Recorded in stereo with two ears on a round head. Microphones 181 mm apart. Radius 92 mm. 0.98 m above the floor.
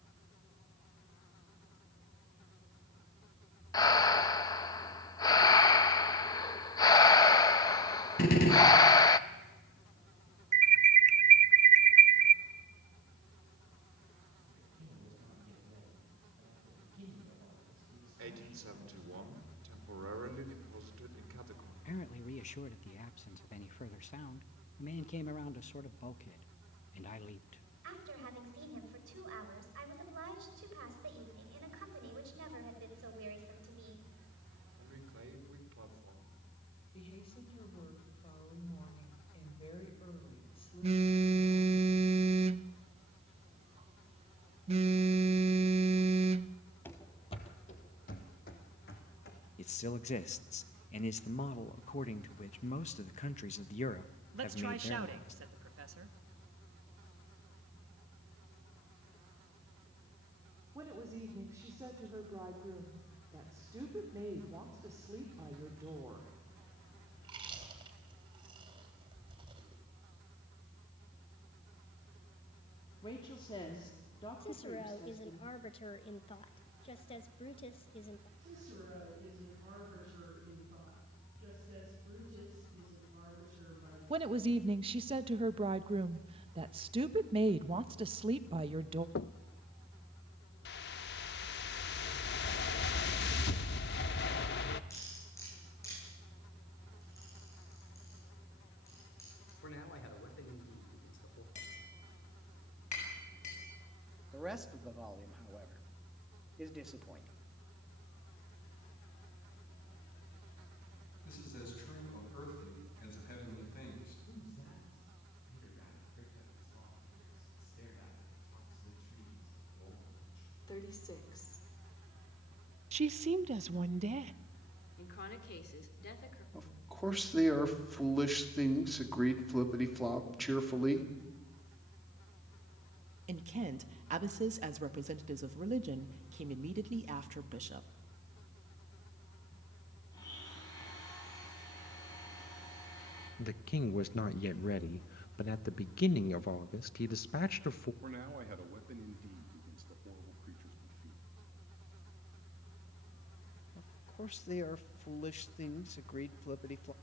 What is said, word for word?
eighteen seventy-one, temporarily deposited in catacomb. Apparently reassured at the absence of any further sound, the man came around a sort of bulkhead, and I leaped. After having seen him for two hours, I was obliged to pass the evening in a company which never had been so wearisome to me. Henry Clay, Greek platform. He hastened her word the following morning, and very early slipped. It still exists, and is the model according to which most of the countries of Europe Let's have made their Let's try shouting, laws. Said the professor. When it was evening, she said to her bridegroom, "That stupid maid wants to sleep by your door." Rachel says, Doctor Cicero is an arbiter in thought, just as Brutus is in thought. Cicero is an arbiter in thought, just as Brutus is an arbiter by thought. When it was evening, she said to her bridegroom, "That stupid maid wants to sleep by your door." For now, I have a weapon indeed against the whole family. The rest of the volume, however, is disappointing. This is as true of earthly as of heavenly things. Who's that? Peter Rabbit pricked up his long ears and stared out at the tops of the trees of Woolwich. thirty-six. She seemed as one dead. In chronic cases, death occurs. Of course they are foolish things, agreed Flippity-Flop cheerfully. In Kent, abbesses as representatives of religion came immediately after bishop. The king was not yet ready, but at the beginning of August he dispatched a force. For now I had a weapon indeed against the horrible creatures we fear. Of course they are foolish things, agreed Flippity-Flop.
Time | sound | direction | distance
3.7 | breathing | 20° left (ahead or behind) | 0.5 m
8.2 | a gunshot | 50° left (ahead or behind) | 2 m
10.5 | an alarm | 35° right (ahead or behind) | 0.8 m
14.5 | a man speaking | 50° right (ahead or behind) | 7.5 m
18.2 | a man speaking | 80° right | 3 m
21.9 | a man speaking | 40° left (ahead or behind) | 0.7 m
27.8 | a woman speaking | 70° right (ahead or behind) | 5 m
34.8 | a man speaking | 75° right (ahead or behind) | 4 m
36.9 | a woman speaking | 30° left (ahead or behind) | 4 m
40.8 | a phone buzzing | 30° right (ahead or behind) | 0.5 m
46.9 | running footsteps | 10° left (ahead or behind) | 1.3 m
49.6 | a man speaking | 35° left (ahead or behind) | 0.8 m
54.3 | a man speaking | 75° right (ahead or behind) | 1.6 m
60.8 | a woman speaking | 15° right (ahead or behind) | 3 m
67.2 | chewing | 25° right (ahead or behind) | 3 m
73.0 | a woman speaking | 25° left (ahead or behind) | 2 m
74.4 | a woman speaking | 25° left (ahead or behind) | 1.1 m
78.4 | a woman speaking | 40° right (ahead or behind) | 8.5 m
84.1 | a woman speaking | 25° right (ahead or behind) | 0.9 m
89.2 | knocking | 55° left (ahead or behind) | 0.5 m
90.7 | a whoosh | 55° left (ahead or behind) | 0.9 m
94.9 | cutlery clinking | 15° left (ahead or behind) | 9.5 m
99.6 | a man speaking | 65° left (ahead or behind) | 4 m
101.5 | tapping | 35° left (ahead or behind) | 8 m
104.3 | a man speaking | centre (ahead or behind) | 1.8 m
111.2 | a man speaking | 45° left (ahead or behind) | 7.5 m
114.3 | a man speaking | 50° left (ahead or behind) | 5.5 m
120.7 | a woman speaking | 20° left (ahead or behind) | 3.5 m
122.9 | a woman speaking | 35° right (ahead or behind) | 0.6 m
125.0 | a woman speaking | 55° left (ahead or behind) | 2.5 m
126.5 | a man speaking | centre (ahead or behind) | 2.5 m
133.3 | a woman speaking | 40° right (ahead or behind) | 1.3 m
140.1 | a blender | 20° left (ahead or behind) | 6.5 m
143.4 | a man speaking | 45° left (ahead or behind) | 0.7 m
148.0 | a man speaking | 45° right (ahead or behind) | 1.9 m
153.8 | a man speaking | 35° left (ahead or behind) | 0.5 m